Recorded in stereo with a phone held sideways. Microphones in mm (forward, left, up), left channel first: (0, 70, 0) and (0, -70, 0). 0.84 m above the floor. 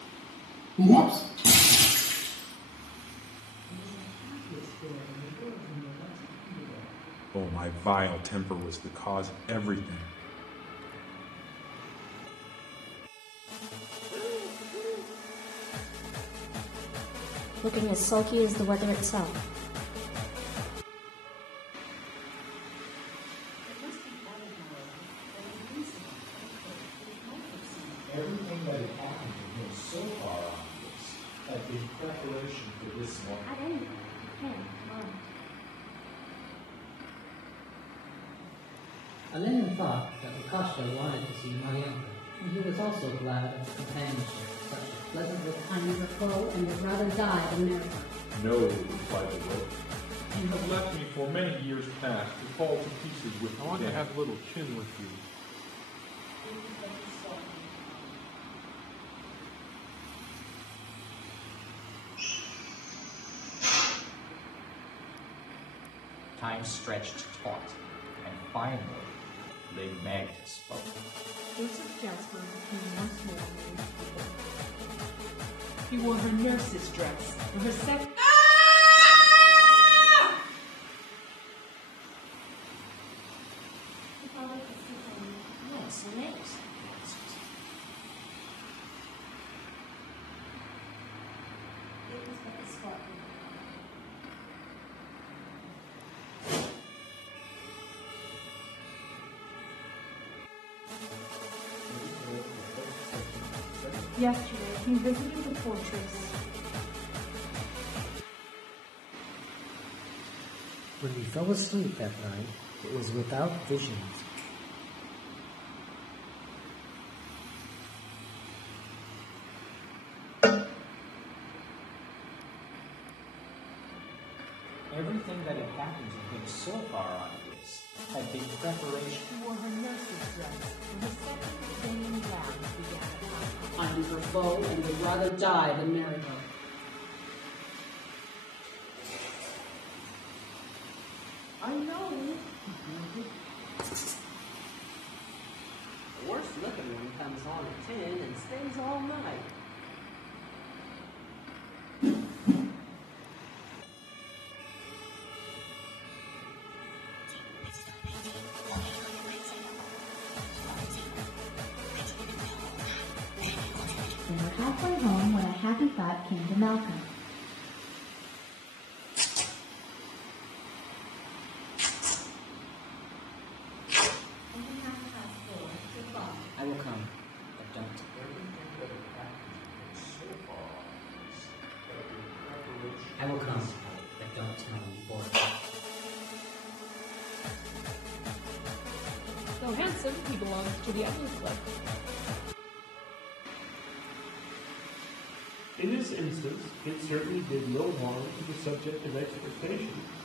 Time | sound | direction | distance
0.8 | breaking glass | 35° left (ahead or behind) | 3 m
3.7 | a man speaking | 85° left | 3.5 m
7.3 | a man speaking | 20° left (ahead or behind) | 0.8 m
14.1 | breathing | 15° right (ahead or behind) | 0.8 m
17.6 | a woman speaking | 25° left (ahead or behind) | 0.7 m
23.7 | a woman speaking | 10° left (ahead or behind) | 3 m
28.1 | a man speaking | 75° left (ahead or behind) | 7 m
33.5 | a woman speaking | 25° left (ahead or behind) | 1.8 m
39.3 | a man speaking | 55° left (ahead or behind) | 2.5 m
45.7 | a woman speaking | 60° left (ahead or behind) | 1.4 m
48.4 | a man speaking | 35° left (ahead or behind) | 1.3 m
53.6 | a man speaking | 10° right (ahead or behind) | 0.9 m
56.4 | a woman speaking | 60° left (ahead or behind) | 3.5 m
62.2 | a drill | 75° left (ahead or behind) | 7 m
66.4 | a man speaking | 5° left (ahead or behind) | 2.0 m
71.5 | a woman speaking | 25° left (ahead or behind) | 1.1 m
75.9 | a woman speaking | 60° left (ahead or behind) | 1.5 m
78.2 | a scream | 60° left (ahead or behind) | 5 m
84.2 | a woman speaking | 60° left (ahead or behind) | 3.5 m
85.6 | a woman speaking | 65° left (ahead or behind) | 1.9 m
92.1 | a woman speaking | 85° left | 7 m
96.4 | a whoosh | 80° left | 3 m
101.9 | a man speaking | 45° left (ahead or behind) | 2.5 m
104.2 | a woman speaking | 5° right (ahead or behind) | 2.5 m
111.0 | a man speaking | 15° right (ahead or behind) | 0.7 m
114.4 | a finger snap | 55° left (ahead or behind) | 4 m
120.4 | a cowbell | 15° left (ahead or behind) | 0.5 m
124.9 | a man speaking | 10° left (ahead or behind) | 1.5 m
129.3 | a woman speaking | 35° right (ahead or behind) | 0.9 m
133.8 | a woman speaking | 40° left (ahead or behind) | 2.5 m
138.6 | cutlery clinking | 70° left (ahead or behind) | 5.5 m
141.6 | a woman speaking | 25° left (ahead or behind) | 2.5 m
143.8 | writing | 25° left (ahead or behind) | 0.9 m
146.2 | a woman speaking | 65° left (ahead or behind) | 2.5 m
152.0 | a whoosh | 50° left (ahead or behind) | 5.5 m
157.3 | whispering | 50° left (ahead or behind) | 0.7 m
164.3 | a woman speaking | 35° left (ahead or behind) | 1.1 m
169.2 | tearing paper | 70° left (ahead or behind) | 0.8 m
174.5 | a woman speaking | 60° left (ahead or behind) | 5 m
176.6 | a man speaking | 40° right (ahead or behind) | 1.3 m
178.1 | a man speaking | 20° left (ahead or behind) | 4 m
183.2 | a man speaking | 85° left | 4 m
185.3 | a clap | 80° left | 6.5 m
189.6 | a woman speaking | 45° left (ahead or behind) | 0.8 m
195.8 | a man speaking | 60° left (ahead or behind) | 4 m